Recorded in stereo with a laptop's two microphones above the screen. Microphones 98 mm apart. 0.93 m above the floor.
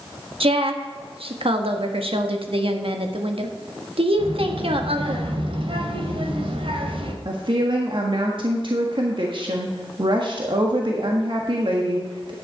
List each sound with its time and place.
0.4 s a woman speaking: 70° right (ahead or behind), 1.4 m
4.2 s a child speaking: 70° right (ahead or behind), 2.5 m
7.2 s a woman speaking: 55° right (ahead or behind), 1.3 m